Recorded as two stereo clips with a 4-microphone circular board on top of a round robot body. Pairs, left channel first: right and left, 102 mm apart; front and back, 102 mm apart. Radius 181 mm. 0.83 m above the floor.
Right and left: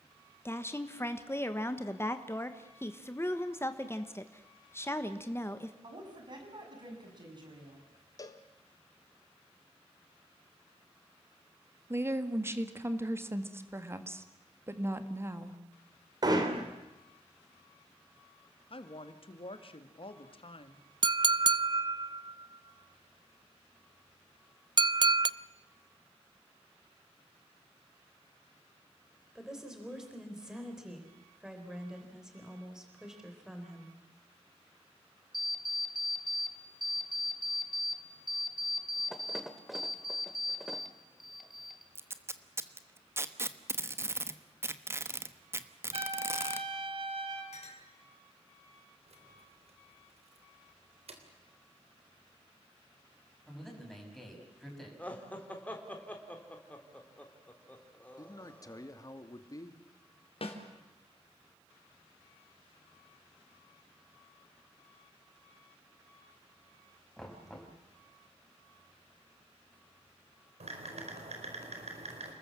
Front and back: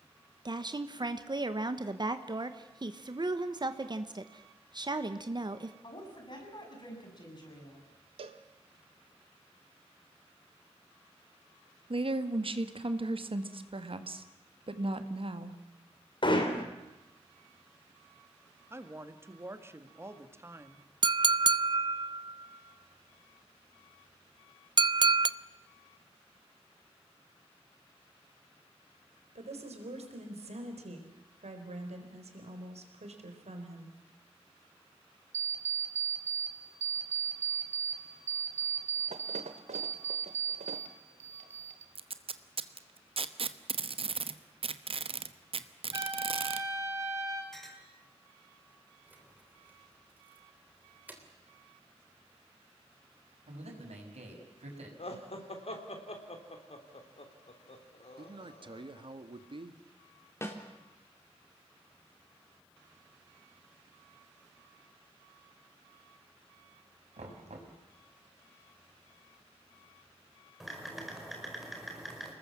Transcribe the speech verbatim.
Dashing frantically around to the back door, he threw himself against it, shouting to know if... I won't forget about your drink of ginger ale. Later, when she'd come to her senses perhaps, but not now. I wanted to watch him all the time. But this is worse than insanity, cried Brandon as he almost pushed her from him. Didn't I tell you how it would be?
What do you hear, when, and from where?
0.5 s a woman speaking: 150° right, 1.4 m
5.8 s a woman speaking: 45° left, 6.5 m
8.2 s a cowbell: 145° right, 0.9 m
11.9 s a woman speaking: 155° left, 2 m
16.2 s hammering: 40° left, 3.5 m
18.7 s a woman speaking: 115° right, 2.0 m
21.0 s a clink: 135° left, 0.6 m
29.4 s a woman speaking: 175° left, 4 m
35.3 s an alarm clock: straight behind, 1.3 m
42.0 s tape being pulled: 155° left, 1.3 m
45.9 s a trumpet: 120° left, 7.5 m
47.5 s a clink: 85° right, 5.5 m
49.1 s keys jangling: 105° left, 3.5 m
53.5 s a man speaking: 175° right, 6 m
55.0 s laughter: 15° right, 4 m
58.2 s a man speaking: 145° right, 1.7 m
60.4 s a snare drum: 65° right, 3.5 m
67.2 s knocking: 175° right, 5 m
70.6 s typing on a keyboard: 90° left, 5 m